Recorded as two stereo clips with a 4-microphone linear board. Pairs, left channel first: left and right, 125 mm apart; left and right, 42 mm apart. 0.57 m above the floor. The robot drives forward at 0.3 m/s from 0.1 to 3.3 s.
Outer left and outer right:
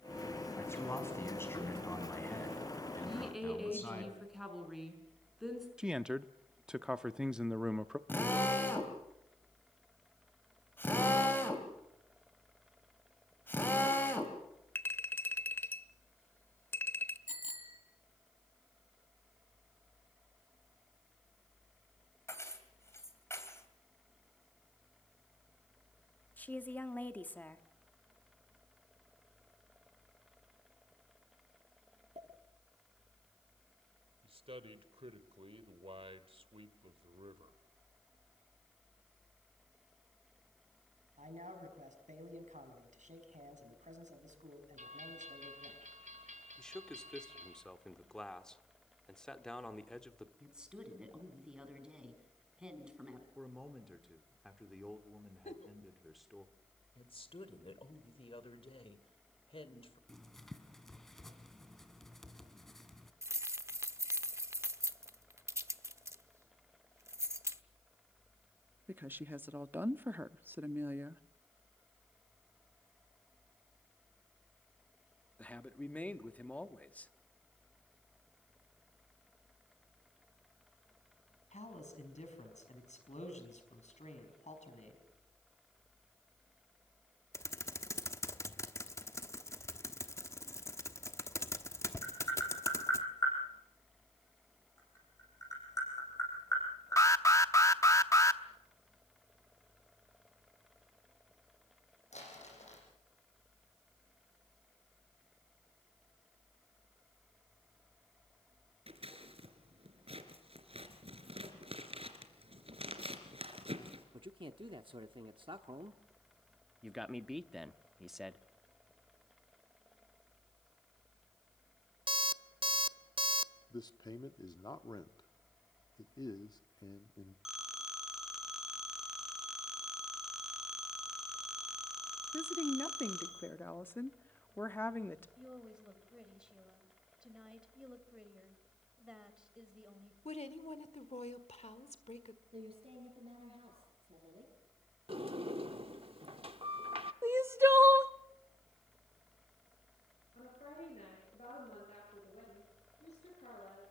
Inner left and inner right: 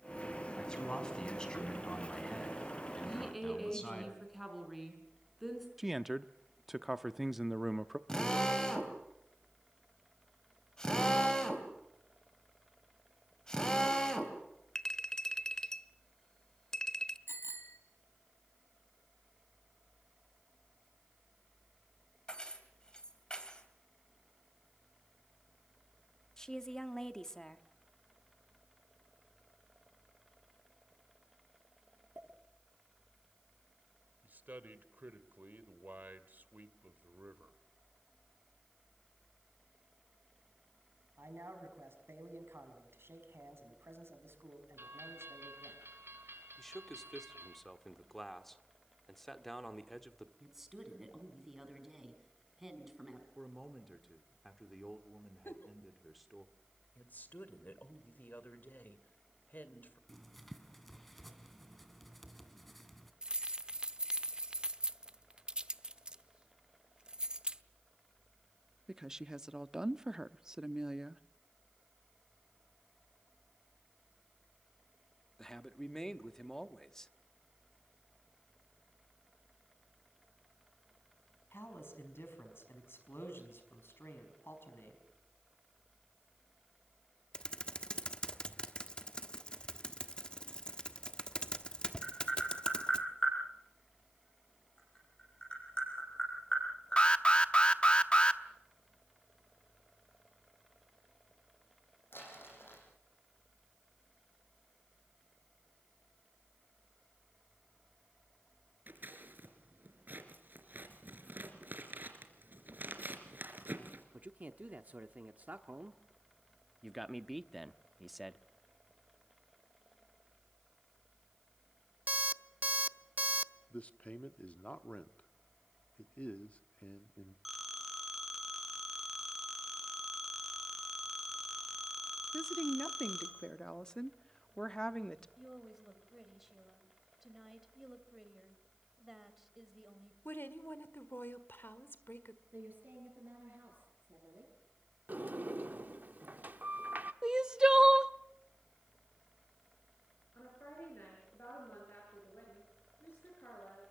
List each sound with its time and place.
0.6 s a man speaking: 20° left (ahead or behind), 4.5 m
3.1 s a woman speaking: centre (ahead or behind), 6 m
5.8 s a man speaking: 5° right (ahead or behind), 0.6 m
8.1 s a drill: 15° left (ahead or behind), 3.5 m
14.8 s a clink: 20° left (ahead or behind), 1.0 m
17.3 s a bicycle bell: 80° left, 3 m
22.3 s keys jangling: 20° left (ahead or behind), 2.5 m
26.4 s a woman speaking: 15° left (ahead or behind), 1.2 m
32.1 s a pop: 50° right (ahead or behind), 8.5 m
34.2 s a man speaking: 50° right (ahead or behind), 1.7 m
41.2 s a man speaking: 80° right, 4.5 m
44.8 s a bell: 80° right, 3.5 m
46.6 s a man speaking: 5° left (ahead or behind), 1.5 m
50.4 s a woman speaking: 5° right (ahead or behind), 4.5 m
53.4 s a man speaking: centre (ahead or behind), 1.5 m
55.5 s a giggle: 70° left (ahead or behind), 1.3 m
57.0 s a woman speaking: 50° left (ahead or behind), 2 m
60.1 s writing: centre (ahead or behind), 2 m
63.2 s keys jangling: 25° right (ahead or behind), 0.8 m
68.9 s a woman speaking: 15° right (ahead or behind), 0.6 m
75.4 s a man speaking: 10° left (ahead or behind), 0.9 m
81.5 s a man speaking: 70° left (ahead or behind), 4.5 m
87.3 s typing on a keyboard: 25° left (ahead or behind), 1.3 m
92.0 s tapping: 25° left (ahead or behind), 7.5 m
97.0 s an alarm: 25° left (ahead or behind), 1.0 m
102.1 s crumpling: 65° left (ahead or behind), 8 m
108.9 s scissors: 50° right (ahead or behind), 3 m
114.1 s a man speaking: 40° right (ahead or behind), 0.9 m
116.8 s a man speaking: 5° right (ahead or behind), 0.6 m
122.1 s an alarm clock: 40° right (ahead or behind), 0.6 m
123.7 s a man speaking: 35° left (ahead or behind), 0.7 m
127.5 s a phone ringing: 5° right (ahead or behind), 3.5 m
132.3 s a woman speaking: 20° left (ahead or behind), 0.8 m
135.4 s a woman speaking: 5° right (ahead or behind), 3 m
140.2 s a woman speaking: 60° left (ahead or behind), 1.7 m
142.5 s a woman speaking: 50° right (ahead or behind), 7.5 m
145.1 s a sliding door: 50° right (ahead or behind), 1.1 m
147.2 s crying: 20° right (ahead or behind), 0.6 m
150.3 s a woman speaking: 65° left (ahead or behind), 9 m